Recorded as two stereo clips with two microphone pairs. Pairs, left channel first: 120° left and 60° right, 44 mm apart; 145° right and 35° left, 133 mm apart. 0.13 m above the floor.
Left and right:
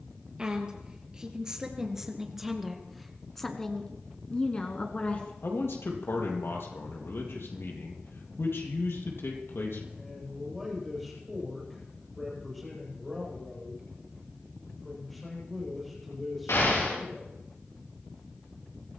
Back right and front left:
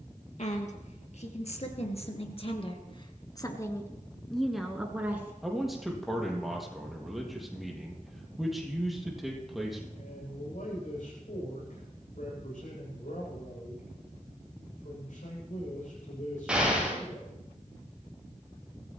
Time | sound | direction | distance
0.4 | a woman speaking | 125° right | 3 m
5.4 | a man speaking | 125° left | 3.5 m
10.0 | a man speaking | 150° right | 8.5 m
16.5 | an explosion | 120° left | 8.5 m